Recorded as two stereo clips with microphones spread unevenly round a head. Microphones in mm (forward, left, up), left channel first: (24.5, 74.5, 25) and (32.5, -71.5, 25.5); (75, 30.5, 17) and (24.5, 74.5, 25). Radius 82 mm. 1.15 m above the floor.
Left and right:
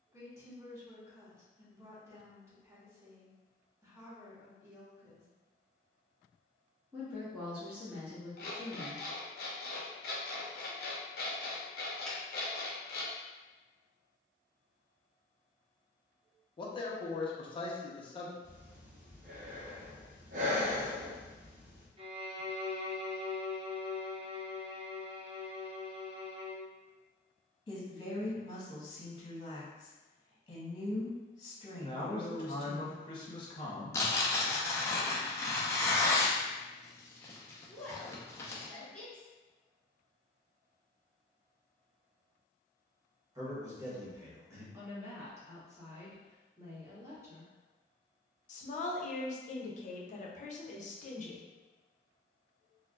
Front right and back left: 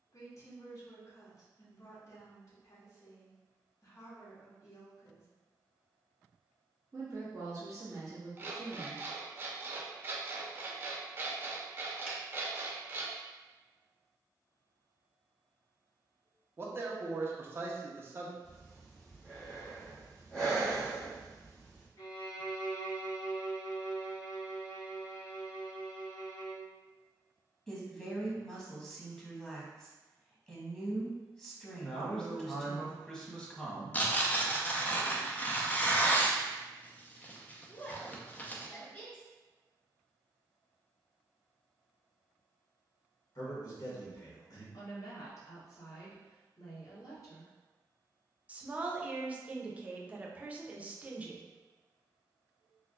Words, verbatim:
Great timbers were cut and brought down to Pagasae, the harbour of Iolcus. When brick walls were cemented with bitumen, What therefore is precisely the subject? His very muscles seemed to relax, and new strength Now is the time of Christmas come. Well, Leviticus? Herbert was deadly pale. On a mat outside lay a letter. Small ears indicate that a person is stingy.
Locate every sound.
0.1 s a woman speaking: 15° right, 1.4 m
6.9 s a woman speaking: 165° right, 1.0 m
8.4 s an alarm clock: 90° left, 0.8 m
12.1 s a finger snap: 5° left, 2.0 m
16.6 s a man speaking: 105° left, 0.7 m
18.4 s breathing: 130° right, 0.6 m
22.0 s a violin: 40° right, 0.9 m
27.7 s a woman speaking: 35° left, 1.4 m
31.8 s a man speaking: 35° left, 1.4 m
33.9 s tearing paper: 25° left, 0.6 m
37.7 s a woman speaking: 10° left, 1.4 m
43.4 s a man speaking: 20° right, 1.5 m
44.7 s a woman speaking: 15° right, 1.8 m
48.5 s a woman speaking: 70° left, 0.8 m